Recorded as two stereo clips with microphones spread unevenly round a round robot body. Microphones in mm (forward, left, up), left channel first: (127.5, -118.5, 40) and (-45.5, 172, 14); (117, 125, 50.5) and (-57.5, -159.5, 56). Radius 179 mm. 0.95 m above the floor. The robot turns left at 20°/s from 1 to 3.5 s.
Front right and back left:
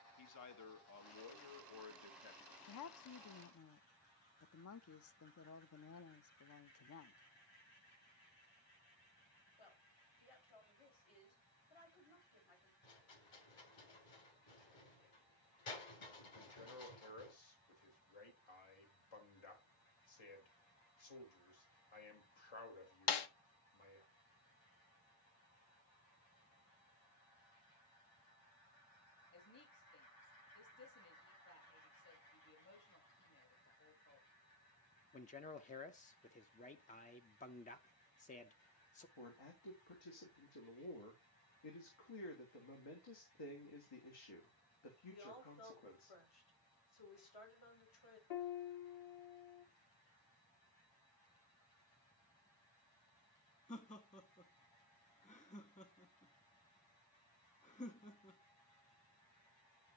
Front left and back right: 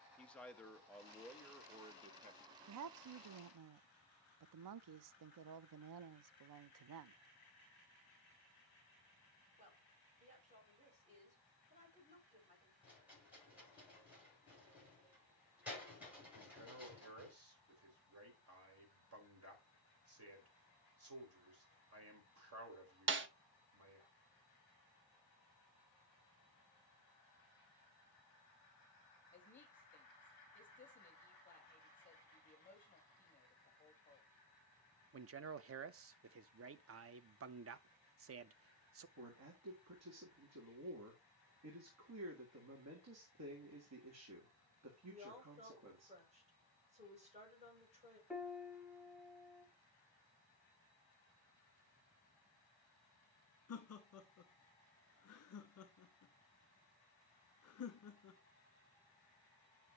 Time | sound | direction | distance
0.2 | a man speaking | 25° right | 1.4 m
2.7 | a woman speaking | 90° right | 0.6 m
9.6 | a woman speaking | 50° right | 5.5 m
12.8 | a rattle | 35° right | 7 m
16.3 | a man speaking | 75° right | 4 m
23.1 | a snare drum | 65° right | 1.0 m
29.3 | a woman speaking | 10° right | 4.5 m
35.1 | a man speaking | 120° right | 0.6 m
39.2 | a man speaking | 80° right | 2 m
45.1 | a woman speaking | 50° right | 6 m
48.3 | a piano | 35° right | 1.2 m
53.7 | laughter | 10° left | 1.1 m